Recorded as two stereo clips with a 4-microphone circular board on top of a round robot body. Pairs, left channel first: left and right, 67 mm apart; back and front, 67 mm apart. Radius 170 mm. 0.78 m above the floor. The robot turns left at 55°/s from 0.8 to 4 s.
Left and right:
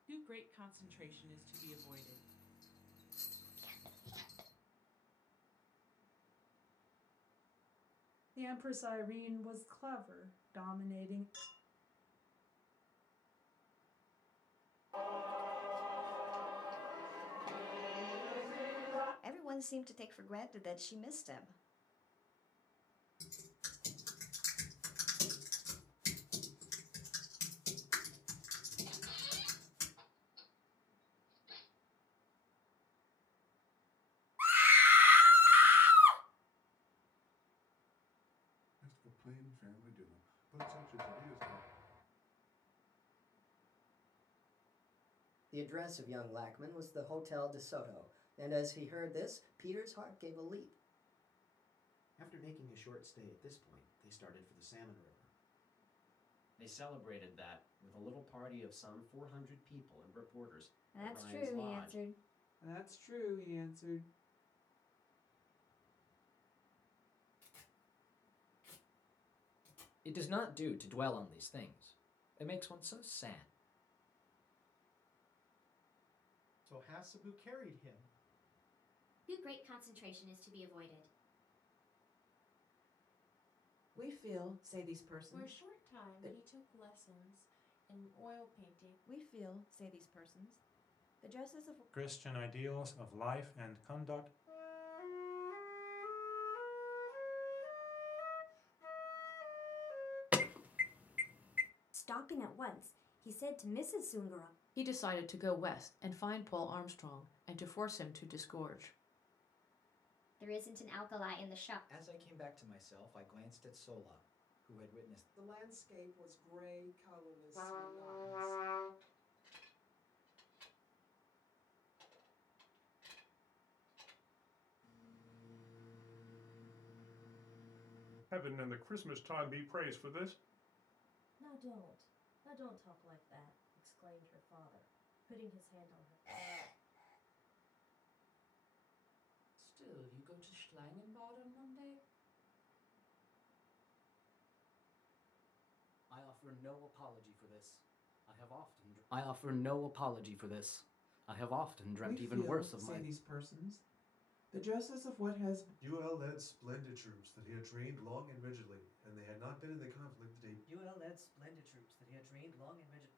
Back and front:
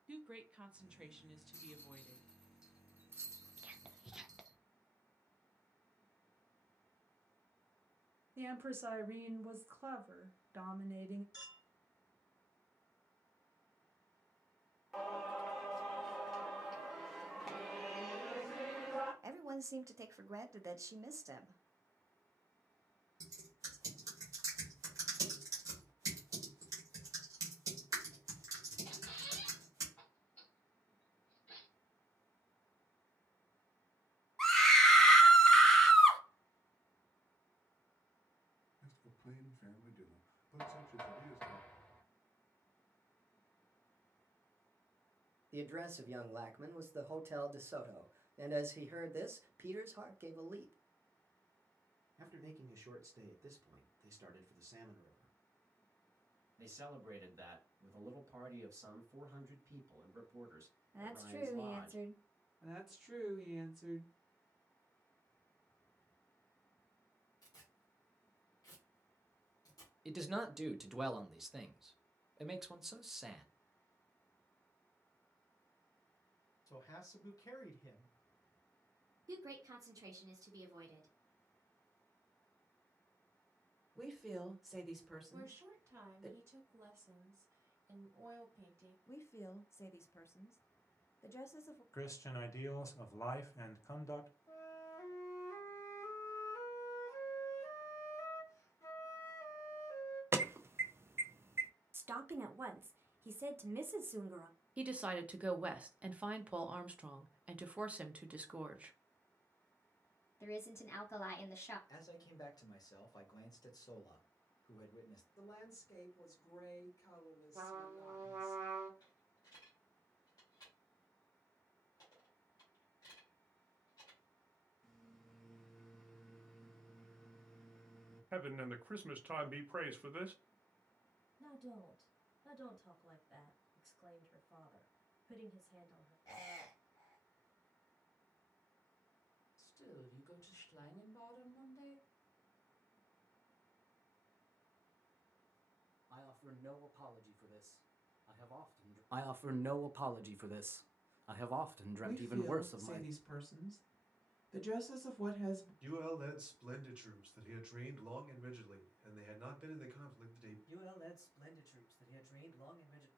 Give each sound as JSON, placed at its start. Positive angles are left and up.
{"t": 0.1, "sound": "a woman speaking", "azimuth_deg": -50, "distance_m": 0.7}
{"t": 1.5, "sound": "a rattle", "azimuth_deg": 140, "distance_m": 0.6}
{"t": 3.6, "sound": "whispering", "azimuth_deg": -55, "distance_m": 0.5}
{"t": 8.4, "sound": "a woman speaking", "azimuth_deg": -45, "distance_m": 0.7}
{"t": 11.3, "sound": "a clink", "azimuth_deg": -160, "distance_m": 1.2}
{"t": 14.9, "sound": "singing", "azimuth_deg": -90, "distance_m": 0.7}
{"t": 19.2, "sound": "a woman speaking", "azimuth_deg": 10, "distance_m": 0.6}
{"t": 23.2, "sound": "typing on a keyboard", "azimuth_deg": 40, "distance_m": 0.8}
{"t": 28.9, "sound": "a squeak", "azimuth_deg": -110, "distance_m": 0.9}
{"t": 34.4, "sound": "a scream", "azimuth_deg": -100, "distance_m": 0.9}
{"t": 38.8, "sound": "a man speaking", "azimuth_deg": -150, "distance_m": 1.4}
{"t": 40.6, "sound": "knocking", "azimuth_deg": -110, "distance_m": 0.8}
{"t": 45.5, "sound": "a man speaking", "azimuth_deg": -50, "distance_m": 0.7}
{"t": 52.2, "sound": "a man speaking", "azimuth_deg": 35, "distance_m": 0.7}
{"t": 56.6, "sound": "a man speaking", "azimuth_deg": 5, "distance_m": 1.5}
{"t": 60.9, "sound": "a woman speaking", "azimuth_deg": 35, "distance_m": 0.8}
{"t": 62.6, "sound": "a woman speaking", "azimuth_deg": 90, "distance_m": 0.9}
{"t": 67.4, "sound": "tearing paper", "azimuth_deg": 160, "distance_m": 0.6}
{"t": 70.0, "sound": "a man speaking", "azimuth_deg": 80, "distance_m": 0.7}
{"t": 76.7, "sound": "a man speaking", "azimuth_deg": -155, "distance_m": 1.3}
{"t": 79.3, "sound": "a woman speaking", "azimuth_deg": -20, "distance_m": 0.8}
{"t": 84.0, "sound": "a woman speaking", "azimuth_deg": -85, "distance_m": 1.2}
{"t": 85.3, "sound": "a woman speaking", "azimuth_deg": 30, "distance_m": 1.1}
{"t": 89.1, "sound": "a woman speaking", "azimuth_deg": 160, "distance_m": 0.6}
{"t": 91.9, "sound": "a man speaking", "azimuth_deg": 180, "distance_m": 0.8}
{"t": 94.5, "sound": "a flute", "azimuth_deg": 140, "distance_m": 0.6}
{"t": 100.3, "sound": "an alarm", "azimuth_deg": -30, "distance_m": 0.5}
{"t": 101.9, "sound": "a woman speaking", "azimuth_deg": 50, "distance_m": 0.7}
{"t": 104.8, "sound": "a woman speaking", "azimuth_deg": 70, "distance_m": 0.6}
{"t": 110.4, "sound": "a woman speaking", "azimuth_deg": 155, "distance_m": 1.3}
{"t": 111.9, "sound": "a man speaking", "azimuth_deg": 180, "distance_m": 0.9}
{"t": 115.4, "sound": "a woman speaking", "azimuth_deg": -145, "distance_m": 1.0}
{"t": 117.5, "sound": "a trumpet", "azimuth_deg": 55, "distance_m": 0.6}
{"t": 119.0, "sound": "a dropped coin", "azimuth_deg": -160, "distance_m": 0.8}
{"t": 124.8, "sound": "a microwave", "azimuth_deg": 100, "distance_m": 1.4}
{"t": 128.3, "sound": "a man speaking", "azimuth_deg": -60, "distance_m": 0.6}
{"t": 131.4, "sound": "a woman speaking", "azimuth_deg": -80, "distance_m": 1.5}
{"t": 136.2, "sound": "a squeak", "azimuth_deg": 150, "distance_m": 1.0}
{"t": 139.6, "sound": "a woman speaking", "azimuth_deg": -145, "distance_m": 1.0}
{"t": 146.1, "sound": "a man speaking", "azimuth_deg": 5, "distance_m": 0.8}
{"t": 149.1, "sound": "a man speaking", "azimuth_deg": -30, "distance_m": 0.5}
{"t": 152.0, "sound": "a woman speaking", "azimuth_deg": -90, "distance_m": 1.5}
{"t": 155.8, "sound": "a man speaking", "azimuth_deg": -70, "distance_m": 1.1}
{"t": 160.7, "sound": "a man speaking", "azimuth_deg": 175, "distance_m": 1.1}